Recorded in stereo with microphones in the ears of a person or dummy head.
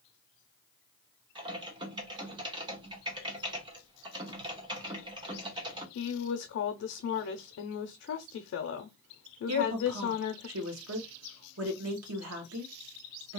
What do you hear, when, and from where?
1.4 s typing on a keyboard: 25° right (ahead or behind), 0.7 m
6.0 s a woman speaking: 70° left (ahead or behind), 0.6 m
9.5 s a woman speaking: 80° right, 1.1 m